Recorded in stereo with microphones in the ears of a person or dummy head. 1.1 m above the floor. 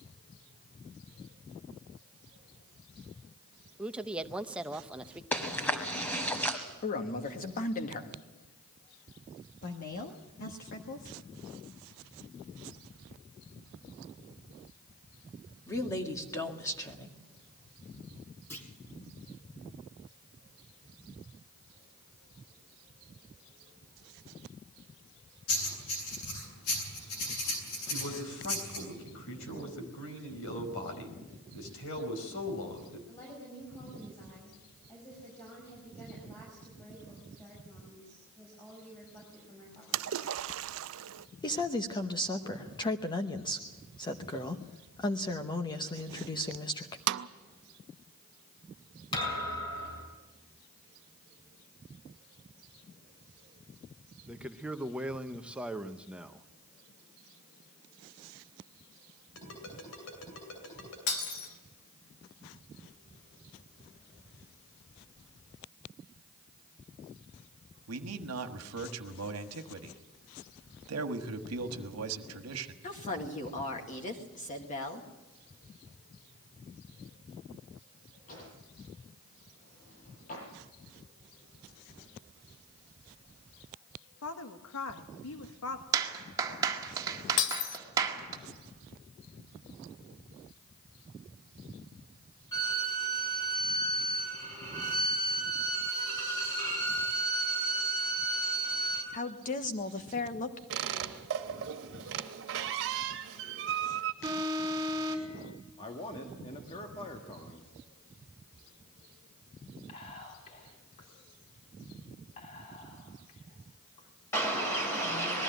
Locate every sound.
3.8 s a woman speaking: 10° right (ahead or behind), 0.7 m
5.3 s chewing: 10° left (ahead or behind), 1.6 m
6.8 s a man speaking: 40° left (ahead or behind), 1.8 m
9.6 s a woman speaking: 55° left (ahead or behind), 1.5 m
15.7 s a woman speaking: 20° left (ahead or behind), 2.5 m
18.5 s a clunk: 15° left (ahead or behind), 2.5 m
25.5 s writing: 85° left, 8.5 m
27.9 s a man speaking: 80° left, 5 m
33.1 s a woman speaking: 15° left (ahead or behind), 6.5 m
39.9 s a splash: 75° right (ahead or behind), 0.7 m
41.4 s a woman speaking: 20° left (ahead or behind), 1.0 m
47.1 s a snare drum: 50° right (ahead or behind), 0.6 m
49.1 s a thud: 25° left (ahead or behind), 6 m
54.3 s a man speaking: 10° right (ahead or behind), 0.8 m
59.4 s a ringtone: 75° left (ahead or behind), 8 m
61.1 s breaking glass: 75° left (ahead or behind), 4.5 m
67.9 s a man speaking: 85° right, 1.5 m
72.8 s a woman speaking: 35° left (ahead or behind), 2 m
78.3 s a drawer: 50° left (ahead or behind), 8.5 m
84.2 s a woman speaking: 75° left (ahead or behind), 1.4 m
85.9 s a clap: 20° right (ahead or behind), 2 m
87.4 s breaking glass: 55° left (ahead or behind), 1.3 m
92.5 s a violin: 20° left (ahead or behind), 5.5 m
99.1 s a woman speaking: 35° left (ahead or behind), 1.3 m
100.7 s a squeak: 55° right (ahead or behind), 1.2 m
104.2 s an alarm: 20° right (ahead or behind), 4.5 m
105.8 s a man speaking: 35° left (ahead or behind), 1.9 m
109.9 s whispering: 40° left (ahead or behind), 2.5 m
114.3 s a bird: 15° left (ahead or behind), 6.5 m